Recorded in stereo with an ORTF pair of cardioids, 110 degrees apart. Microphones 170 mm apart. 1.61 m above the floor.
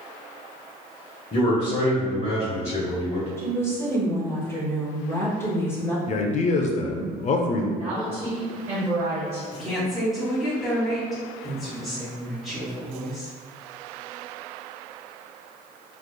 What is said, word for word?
You were excited and imaginative when you went to... He was sitting one afternoon, wrapped in these... The idea is that offering... novelty and variety. Can't say till we get there, mate. Answer the same cheerful voice.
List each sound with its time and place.
1.3 s a man speaking: 30° left, 1.2 m; by 3.3 s 35° left, 2.5 m
3.4 s a woman speaking: 15° left, 1.8 m
6.1 s a man speaking: 45° left, 0.6 m
7.8 s a woman speaking: 15° right, 1.1 m
9.5 s a woman speaking: 5° right, 1.7 m